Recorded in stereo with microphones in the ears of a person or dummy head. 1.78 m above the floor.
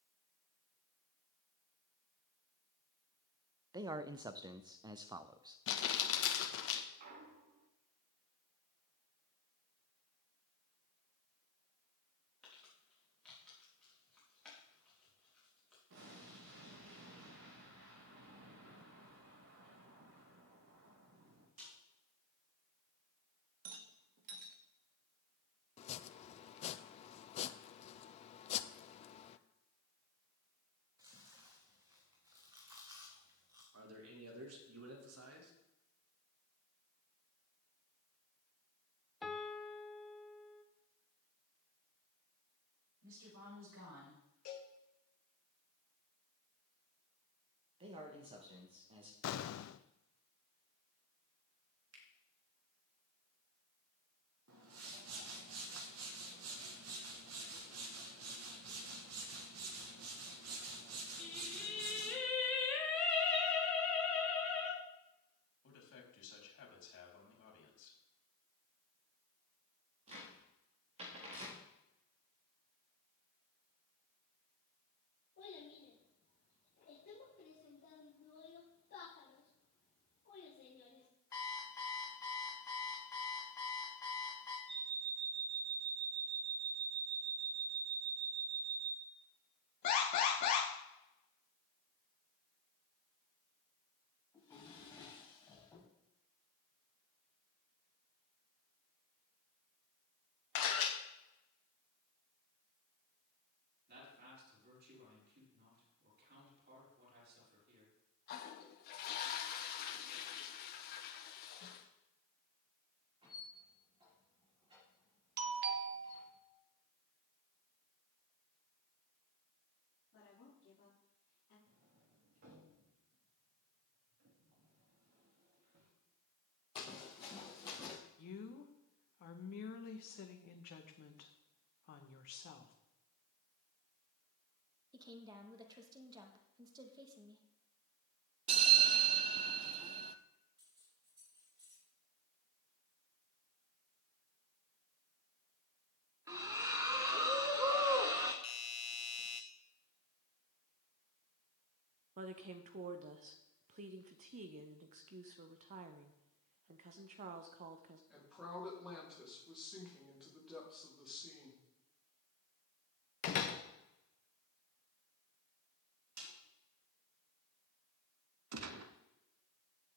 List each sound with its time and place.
3.7 s a man speaking: 20° right (ahead or behind), 0.6 m
5.7 s crumpling: 70° left (ahead or behind), 1.9 m
7.0 s a clunk: 40° right (ahead or behind), 0.9 m
12.4 s crumpling: 5° left (ahead or behind), 4 m
15.9 s an explosion: 55° right (ahead or behind), 1.4 m
21.6 s a snare drum: 40° right (ahead or behind), 5 m
23.6 s a rattle: 50° right (ahead or behind), 0.8 m
25.8 s chopping: 35° left (ahead or behind), 0.7 m
31.0 s chewing: 15° right (ahead or behind), 1.8 m
33.7 s a man speaking: 80° right, 2.5 m
39.2 s a piano: centre (ahead or behind), 1.2 m
43.0 s a woman speaking: 80° right, 7.5 m
44.5 s a cowbell: 50° left (ahead or behind), 3 m
47.8 s a man speaking: 25° right (ahead or behind), 1.4 m
49.2 s an explosion: 80° left, 0.6 m
51.9 s a finger snap: 75° right (ahead or behind), 2 m
54.5 s a whoosh: 80° right, 1.7 m
61.2 s singing: 10° left (ahead or behind), 2 m
65.6 s a man speaking: 75° left (ahead or behind), 4.5 m
70.1 s a cupboard door: 25° right (ahead or behind), 1.5 m
75.4 s a child speaking: 60° left (ahead or behind), 5 m
81.3 s an alarm clock: 20° left (ahead or behind), 1.9 m
84.7 s an alarm clock: 60° right (ahead or behind), 5.5 m
89.8 s an alarm: 50° left (ahead or behind), 2.5 m
94.3 s a drawer: 20° left (ahead or behind), 3.5 m
100.5 s a camera shutter: 85° left, 3 m
103.9 s a man speaking: 55° right (ahead or behind), 5.5 m
108.3 s a toilet flushing: 55° left (ahead or behind), 1.7 m
113.2 s a squeak: 25° right (ahead or behind), 4.5 m
115.4 s a doorbell: 55° right (ahead or behind), 1.0 m
120.1 s a woman speaking: 60° left (ahead or behind), 5 m
121.7 s a sliding door: 40° right (ahead or behind), 2 m
126.8 s running footsteps: 30° left (ahead or behind), 4 m; by 127.9 s 20° left (ahead or behind), 4 m
128.2 s a woman speaking: 55° left (ahead or behind), 1.5 m
134.9 s a woman speaking: 20° right (ahead or behind), 1.6 m
138.5 s a bell: 30° right (ahead or behind), 0.5 m
140.6 s keys jangling: 20° right (ahead or behind), 4.5 m
146.3 s a splash: 15° right (ahead or behind), 1.0 m
148.4 s a doorbell: 30° left (ahead or behind), 0.7 m
152.2 s a woman speaking: 35° right (ahead or behind), 0.7 m
158.1 s a woman speaking: centre (ahead or behind), 4 m
163.2 s a door slam: 40° left (ahead or behind), 1.2 m
166.2 s a snare drum: 80° right, 4 m
168.5 s a gunshot: 85° right, 0.8 m